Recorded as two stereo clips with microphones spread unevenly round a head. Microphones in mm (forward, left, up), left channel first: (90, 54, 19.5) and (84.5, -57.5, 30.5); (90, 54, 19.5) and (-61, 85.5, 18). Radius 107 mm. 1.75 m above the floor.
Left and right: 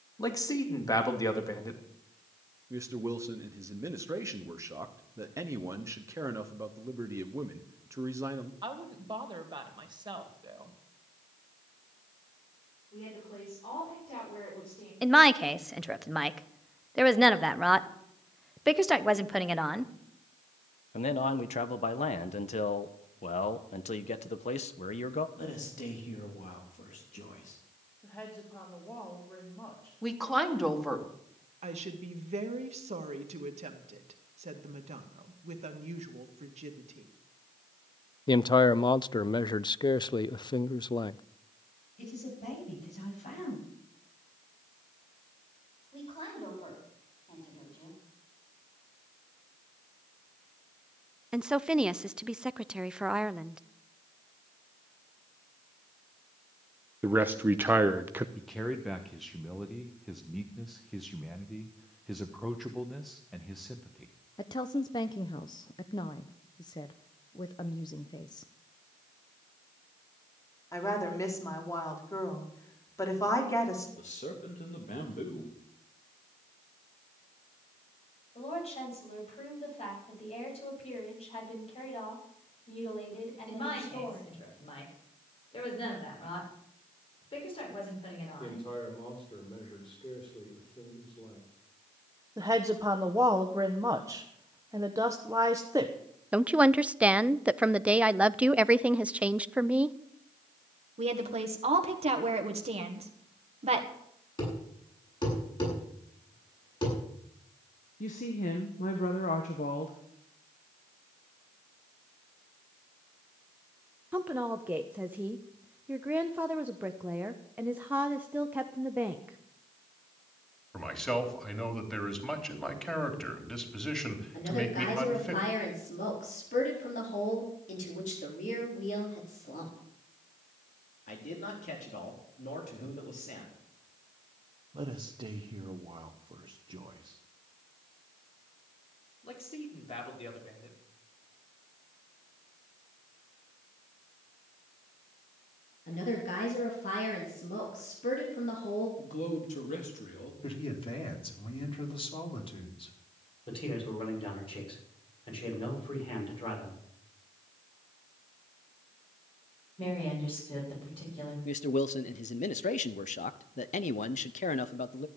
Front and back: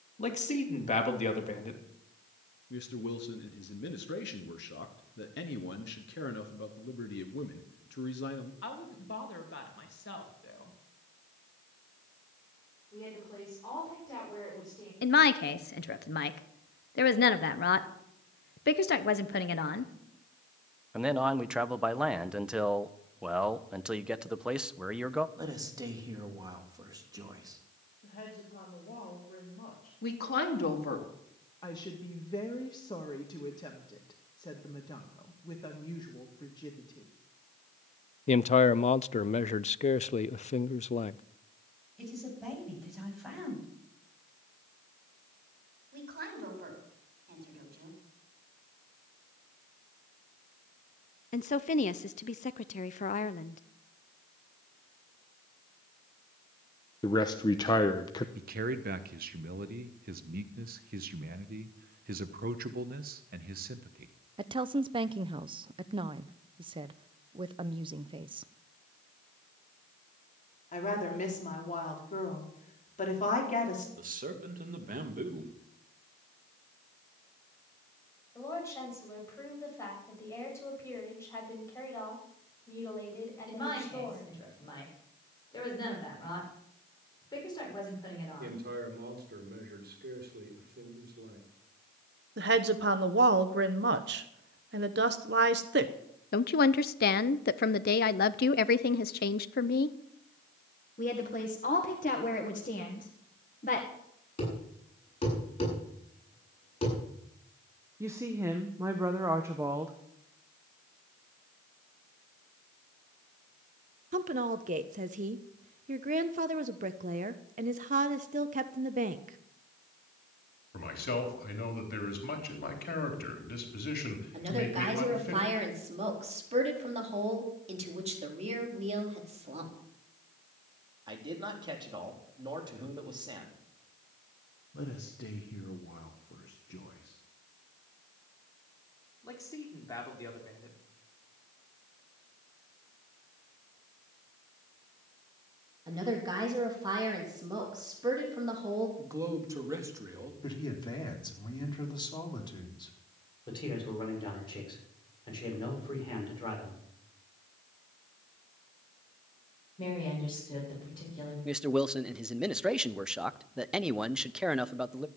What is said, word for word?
like Satan babbled the other bandit. Mister Wilson and his administration were shocked that anyone should care enough about the liberty of women to resign them. I wouldn't bother about it myself, though. We had the place all picked out where it would stand. In my case, interrupted Mike, there was none of that rot. Bickerstaff wasn't putting it on. From then on, we traveled by land until, well, until you get to the place where you're going. Let us stay here a while first, Joyce. The heads upon the wall bring much. We climbed over. I should be very sorry to attempt it, said the Madonna with unusual frigidity. The entire monster measured scarcely a finger's length. It is a baby that I found. We climbed over, answered Urgent. And so Phineas is to be Secretary for Ireland. The rest retired. He carried back his humility, his meekness, his humanity, his approachableness, and his sympathy. At Tellson's banking house at nine, he said, with a musing face. I rather miss my wild girl, but if I get a... The serpent in the bamboo. The Lord Chancellor proved the fact that the heir to a peerage had been carried off, mutilated, and in my case, interrupted Mike, there was none of that rot. Bickerstaff wasn't putting it on. The entire monster measured scarcely a finger's length. The heads upon the wall grin much, and the dust lies thick. Don't you understand that from the day I loved you, everything has changed for me? We had the place all picked out where it would stand, but... You see him, my brother Archibald? Humpin' Gate, says he. Your grandfather was a bricklayer, and his hod is still kept in the bank. For myself, I know that there is much in my character and disposition Another to make me unfit. Another geyser of fire and smoke spurted from the hole into which the rear wheel had slunk. I did not catch it all, nor to whom it was sent. Let us stay here a while first, Joyce. Like Satan, babbled the other bandit. Another geyser of fire and smoke spurted from the hole. Globe terrestrial. Did he advance and re-enter the solitudes? The tears were running down her cheeks, and she had no free hand to dry them. Mary understood the particular... Mister Wilson and his administration were shocked that anyone should care enough about the...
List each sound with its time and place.
0.2 s a man speaking: 30° left, 3 m
2.7 s a man speaking: 25° right, 1.3 m
8.6 s a woman speaking: 45° right, 3 m
12.9 s a woman speaking: 55° left, 7 m
15.0 s a woman speaking: 5° right, 1.1 m
20.9 s a man speaking: 85° left, 1.0 m
25.4 s a man speaking: 105° left, 3.5 m
28.0 s a woman speaking: 15° left, 4 m
30.0 s a woman speaking: 5° right, 2.5 m
31.6 s a woman speaking: 85° right, 1.9 m
38.3 s a man speaking: 35° left, 0.5 m
42.0 s a man speaking: 80° left, 10 m
45.9 s a woman speaking: 155° left, 6 m
51.3 s a woman speaking: 20° right, 0.6 m
57.0 s a man speaking: 50° right, 0.7 m
58.4 s a man speaking: straight behind, 1.0 m
64.4 s a woman speaking: 140° left, 0.6 m
70.7 s a woman speaking: 25° left, 4 m
74.0 s a man speaking: 140° left, 2.5 m
78.3 s a woman speaking: 60° left, 8.5 m
83.5 s a woman speaking: 50° left, 8 m
88.4 s a man speaking: 155° left, 4 m
92.4 s a woman speaking: 165° right, 1.0 m
96.3 s a woman speaking: 20° right, 0.7 m
101.0 s a woman speaking: 70° right, 1.6 m
104.4 s a thud: 40° left, 9 m
108.0 s a woman speaking: 95° left, 1.4 m
114.1 s a woman speaking: 165° right, 0.8 m
120.7 s a man speaking: straight ahead, 4 m
124.3 s a woman speaking: 125° left, 4 m
131.1 s a man speaking: 110° left, 4 m
134.7 s a man speaking: 50° right, 1.4 m
139.2 s a man speaking: 55° left, 4.5 m
145.9 s a woman speaking: 105° left, 3 m
149.0 s a man speaking: 100° left, 3.5 m
150.4 s a man speaking: 50° left, 4 m
153.5 s a man speaking: 50° left, 7 m
159.8 s a woman speaking: 50° left, 9 m
161.4 s a man speaking: 85° left, 0.9 m